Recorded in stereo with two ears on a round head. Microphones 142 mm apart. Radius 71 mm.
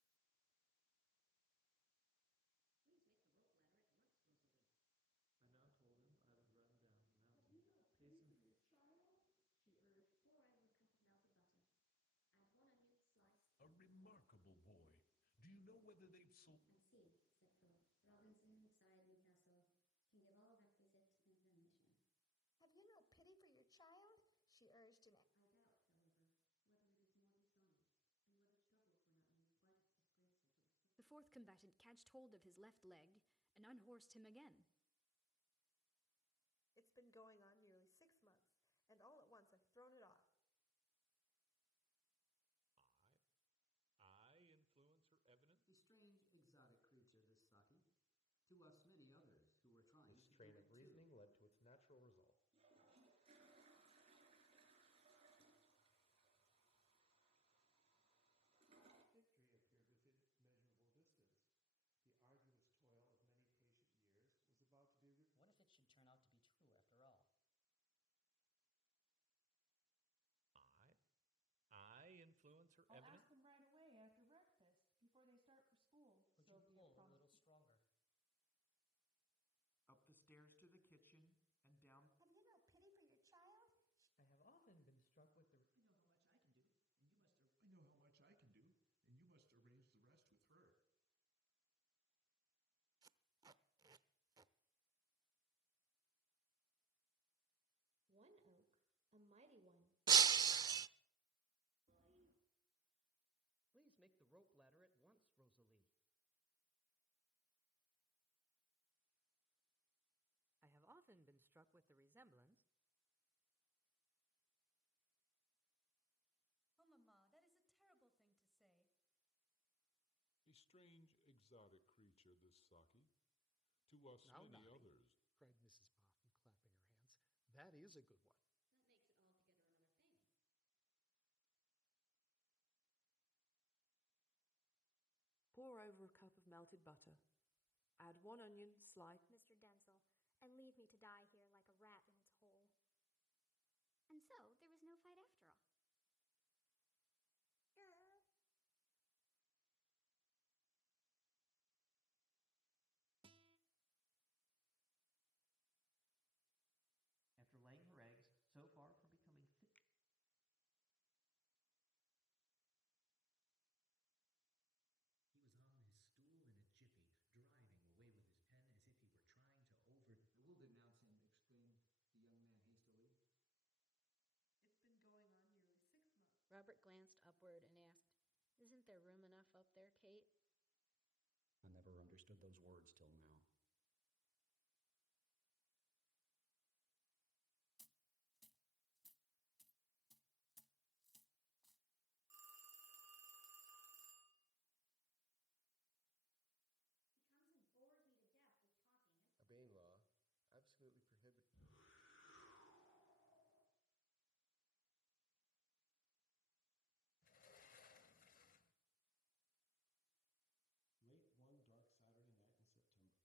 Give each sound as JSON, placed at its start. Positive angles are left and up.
{"t": 2.9, "sound": "a woman speaking", "side_deg": -55, "distance_m": 6.0}
{"t": 5.4, "sound": "a man speaking", "side_deg": -35, "distance_m": 4.5}
{"t": 7.3, "sound": "a woman speaking", "side_deg": 25, "distance_m": 5.0}
{"t": 10.2, "sound": "a woman speaking", "side_deg": 85, "distance_m": 7.0}
{"t": 13.6, "sound": "a man speaking", "side_deg": 55, "distance_m": 1.5}
{"t": 16.7, "sound": "a woman speaking", "side_deg": 75, "distance_m": 8.5}
{"t": 22.6, "sound": "a woman speaking", "side_deg": 25, "distance_m": 1.7}
{"t": 25.3, "sound": "a woman speaking", "side_deg": 65, "distance_m": 6.0}
{"t": 31.0, "sound": "a woman speaking", "side_deg": 0, "distance_m": 0.8}
{"t": 36.8, "sound": "a woman speaking", "side_deg": 20, "distance_m": 1.8}
{"t": 42.8, "sound": "a man speaking", "side_deg": -35, "distance_m": 1.3}
{"t": 45.7, "sound": "a man speaking", "side_deg": 20, "distance_m": 4.5}
{"t": 50.1, "sound": "a man speaking", "side_deg": 40, "distance_m": 1.7}
{"t": 52.5, "sound": "a toilet flushing", "side_deg": -35, "distance_m": 5.5}
{"t": 59.1, "sound": "a man speaking", "side_deg": -15, "distance_m": 7.5}
{"t": 65.3, "sound": "a man speaking", "side_deg": 30, "distance_m": 1.9}
{"t": 70.5, "sound": "a man speaking", "side_deg": -45, "distance_m": 1.1}
{"t": 72.9, "sound": "a woman speaking", "side_deg": -30, "distance_m": 2.5}
{"t": 76.4, "sound": "a man speaking", "side_deg": 30, "distance_m": 2.5}
{"t": 79.9, "sound": "a man speaking", "side_deg": 10, "distance_m": 3.0}
{"t": 82.2, "sound": "a woman speaking", "side_deg": -20, "distance_m": 3.0}
{"t": 84.2, "sound": "a man speaking", "side_deg": 55, "distance_m": 1.8}
{"t": 85.7, "sound": "a man speaking", "side_deg": -75, "distance_m": 5.5}
{"t": 87.6, "sound": "a man speaking", "side_deg": -70, "distance_m": 3.5}
{"t": 93.0, "sound": "tape being pulled", "side_deg": -25, "distance_m": 0.7}
{"t": 98.1, "sound": "a woman speaking", "side_deg": -40, "distance_m": 1.8}
{"t": 100.1, "sound": "breaking glass", "side_deg": -25, "distance_m": 0.5}
{"t": 101.9, "sound": "a toilet flushing", "side_deg": -45, "distance_m": 4.0}
{"t": 103.7, "sound": "a woman speaking", "side_deg": -5, "distance_m": 1.3}
{"t": 110.6, "sound": "a man speaking", "side_deg": -15, "distance_m": 0.9}
{"t": 116.8, "sound": "a woman speaking", "side_deg": 0, "distance_m": 2.5}
{"t": 120.5, "sound": "a man speaking", "side_deg": 35, "distance_m": 1.3}
{"t": 124.2, "sound": "a man speaking", "side_deg": 5, "distance_m": 0.8}
{"t": 128.7, "sound": "a woman speaking", "side_deg": -60, "distance_m": 7.5}
{"t": 135.5, "sound": "a woman speaking", "side_deg": 15, "distance_m": 0.9}
{"t": 139.3, "sound": "a woman speaking", "side_deg": 15, "distance_m": 1.2}
{"t": 144.1, "sound": "a woman speaking", "side_deg": -5, "distance_m": 0.8}
{"t": 147.8, "sound": "a child speaking", "side_deg": 15, "distance_m": 0.7}
{"t": 153.2, "sound": "a guitar", "side_deg": -30, "distance_m": 0.8}
{"t": 157.4, "sound": "a man speaking", "side_deg": -10, "distance_m": 2.5}
{"t": 159.8, "sound": "a finger snap", "side_deg": 10, "distance_m": 1.1}
{"t": 165.3, "sound": "a man speaking", "side_deg": -75, "distance_m": 6.0}
{"t": 170.3, "sound": "a man speaking", "side_deg": -75, "distance_m": 5.0}
{"t": 174.6, "sound": "a woman speaking", "side_deg": 60, "distance_m": 3.5}
{"t": 176.5, "sound": "a woman speaking", "side_deg": -5, "distance_m": 1.0}
{"t": 181.6, "sound": "a man speaking", "side_deg": -50, "distance_m": 1.6}
{"t": 187.8, "sound": "a dropped coin", "side_deg": 0, "distance_m": 0.5}
{"t": 192.3, "sound": "a phone ringing", "side_deg": -20, "distance_m": 5.5}
{"t": 197.2, "sound": "a woman speaking", "side_deg": 65, "distance_m": 10.0}
{"t": 199.4, "sound": "a man speaking", "side_deg": -30, "distance_m": 1.3}
{"t": 201.5, "sound": "a whoosh", "side_deg": 80, "distance_m": 7.5}
{"t": 207.2, "sound": "a sliding door", "side_deg": 55, "distance_m": 1.4}
{"t": 211.0, "sound": "a man speaking", "side_deg": 40, "distance_m": 3.5}